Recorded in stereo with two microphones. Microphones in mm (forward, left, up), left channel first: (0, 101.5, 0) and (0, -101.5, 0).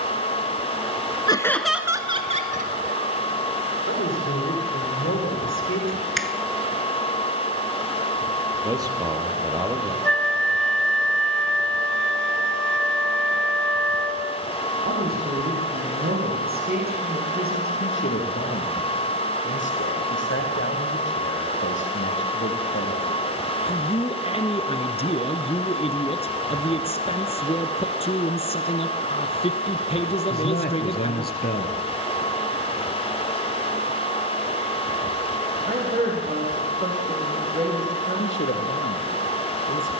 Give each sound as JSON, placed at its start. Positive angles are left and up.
{"t": 1.3, "sound": "laughter", "side_deg": 20, "distance_m": 1.4}
{"t": 3.9, "sound": "a woman speaking", "side_deg": 75, "distance_m": 6.5}
{"t": 6.2, "sound": "a finger snap", "side_deg": 0, "distance_m": 1.2}
{"t": 8.6, "sound": "a man speaking", "side_deg": -20, "distance_m": 3.5}
{"t": 10.0, "sound": "a flute", "side_deg": 5, "distance_m": 1.8}
{"t": 14.8, "sound": "a woman speaking", "side_deg": -50, "distance_m": 7.5}
{"t": 17.8, "sound": "a man speaking", "side_deg": 70, "distance_m": 4.0}
{"t": 23.6, "sound": "a man speaking", "side_deg": 30, "distance_m": 1.5}
{"t": 30.3, "sound": "a man speaking", "side_deg": 55, "distance_m": 2.0}
{"t": 35.6, "sound": "a woman speaking", "side_deg": -40, "distance_m": 6.5}
{"t": 38.2, "sound": "a man speaking", "side_deg": 70, "distance_m": 3.5}